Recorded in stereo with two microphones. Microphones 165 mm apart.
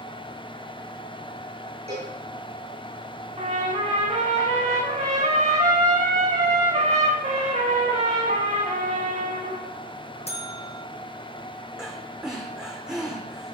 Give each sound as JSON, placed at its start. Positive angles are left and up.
{"t": 1.9, "sound": "a cowbell", "side_deg": -40, "distance_m": 8.5}
{"t": 3.4, "sound": "a trumpet", "side_deg": -40, "distance_m": 7.0}
{"t": 10.3, "sound": "a buzzer", "side_deg": 40, "distance_m": 1.7}
{"t": 11.8, "sound": "breathing", "side_deg": -5, "distance_m": 3.5}